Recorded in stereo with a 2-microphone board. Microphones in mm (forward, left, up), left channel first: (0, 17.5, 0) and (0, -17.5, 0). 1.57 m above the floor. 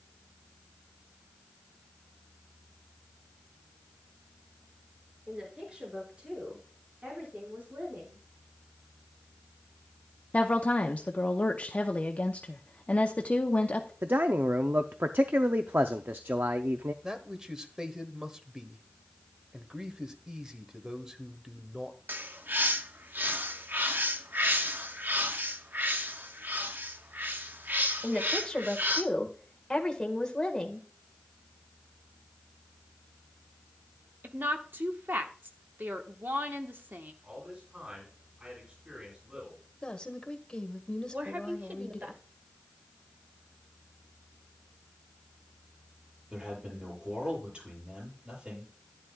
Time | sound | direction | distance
5.3 | a woman speaking | 25° right (ahead or behind) | 5.5 m
10.3 | a woman speaking | 45° left (ahead or behind) | 0.7 m
14.0 | a man speaking | 80° right | 0.5 m
17.0 | a man speaking | 20° right (ahead or behind) | 1.1 m
22.1 | a bird | 65° right (ahead or behind) | 0.7 m
28.0 | a woman speaking | 20° left (ahead or behind) | 1.5 m
34.2 | a woman speaking | 70° right (ahead or behind) | 1.2 m
37.2 | a man speaking | 35° right (ahead or behind) | 7 m
39.8 | a woman speaking | 25° left (ahead or behind) | 1.2 m
41.1 | a woman speaking | 55° right (ahead or behind) | 1.3 m
46.3 | a man speaking | 35° right (ahead or behind) | 7 m